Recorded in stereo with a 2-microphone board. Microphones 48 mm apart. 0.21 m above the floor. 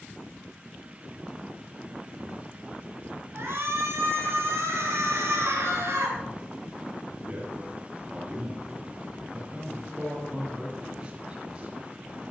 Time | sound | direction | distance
3.3 | a shout | 60° right (ahead or behind) | 5 m
7.2 | a man speaking | 20° right (ahead or behind) | 4.5 m